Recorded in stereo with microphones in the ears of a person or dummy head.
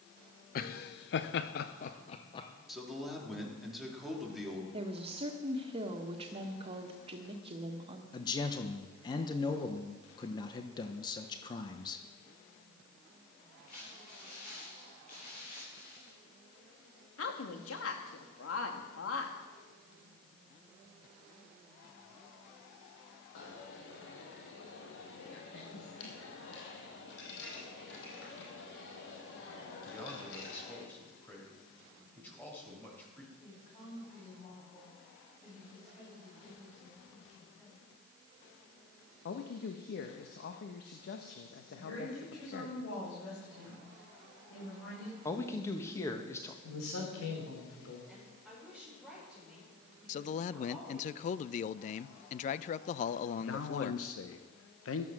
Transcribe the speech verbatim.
So the lad went and took hold of the old. There was a certain hill which men called Janiculum on. A gentleman and a nobleman could not have done such crimes. How can we jog to the broad and broad? Beyond the red slopes of the prairie, which were also much free. All we can do here is to offer you suggestions as to how best to prepare. All we can do here is to. The sun came home from gold. I wish you'd write to me. So the lad went and took hold of the old dame and dragged her up the hall along now the floor. I'm safe. Thank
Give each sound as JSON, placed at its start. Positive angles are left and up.
{"t": 0.6, "sound": "laughter", "side_deg": 50, "distance_m": 0.9}
{"t": 2.7, "sound": "a man speaking", "side_deg": 5, "distance_m": 3.5}
{"t": 4.7, "sound": "a woman speaking", "side_deg": -35, "distance_m": 1.7}
{"t": 8.1, "sound": "a man speaking", "side_deg": 30, "distance_m": 1.0}
{"t": 13.7, "sound": "crumpling", "side_deg": 50, "distance_m": 7.5}
{"t": 17.2, "sound": "a woman speaking", "side_deg": 80, "distance_m": 2.5}
{"t": 23.4, "sound": "a dropped coin", "side_deg": 65, "distance_m": 3.0}
{"t": 29.9, "sound": "a man speaking", "side_deg": 15, "distance_m": 6.0}
{"t": 33.4, "sound": "a woman speaking", "side_deg": 40, "distance_m": 9.0}
{"t": 39.2, "sound": "a man speaking", "side_deg": 60, "distance_m": 1.2}
{"t": 41.8, "sound": "a woman speaking", "side_deg": 85, "distance_m": 7.5}
{"t": 45.2, "sound": "a man speaking", "side_deg": 15, "distance_m": 1.6}
{"t": 46.6, "sound": "a man speaking", "side_deg": 80, "distance_m": 4.0}
{"t": 48.1, "sound": "a woman speaking", "side_deg": 5, "distance_m": 5.5}
{"t": 50.1, "sound": "a man speaking", "side_deg": 50, "distance_m": 0.5}
{"t": 53.4, "sound": "a man speaking", "side_deg": 75, "distance_m": 1.0}